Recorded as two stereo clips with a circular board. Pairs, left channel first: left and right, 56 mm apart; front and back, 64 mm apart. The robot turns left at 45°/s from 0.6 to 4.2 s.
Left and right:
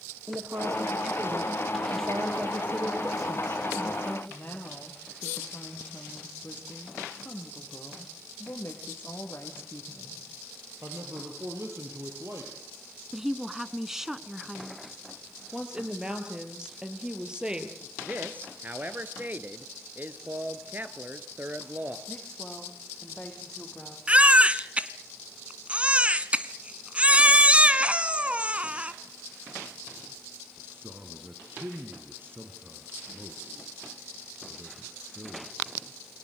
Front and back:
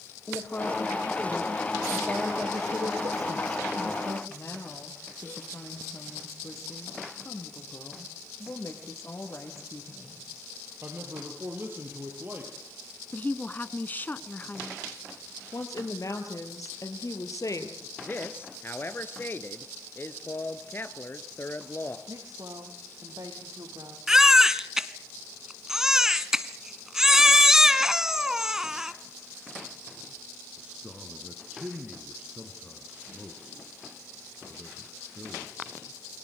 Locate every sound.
0.3 s a woman speaking: 45° right, 5 m; by 4.2 s 155° left, 5 m
4.3 s a woman speaking: 35° left, 4 m
10.8 s a man speaking: 125° right, 4.5 m
13.1 s a woman speaking: 15° right, 1.1 m
15.5 s a woman speaking: 15° right, 3.5 m
18.1 s a man speaking: 45° right, 1.9 m
22.1 s a woman speaking: 170° left, 5.5 m
24.1 s a baby crying: 105° right, 1.1 m
30.6 s a man speaking: 110° right, 2.5 m